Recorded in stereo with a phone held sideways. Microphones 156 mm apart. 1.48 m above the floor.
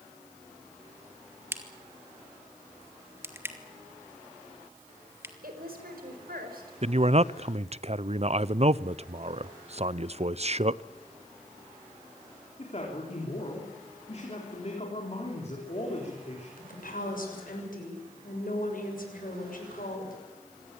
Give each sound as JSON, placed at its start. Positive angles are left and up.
{"t": 1.5, "sound": "a crack", "side_deg": -15, "distance_m": 2.0}
{"t": 5.4, "sound": "a woman speaking", "side_deg": -85, "distance_m": 5.0}
{"t": 6.8, "sound": "a man speaking", "side_deg": -45, "distance_m": 0.5}
{"t": 12.6, "sound": "a man speaking", "side_deg": 45, "distance_m": 4.0}
{"t": 16.6, "sound": "a woman speaking", "side_deg": 70, "distance_m": 7.0}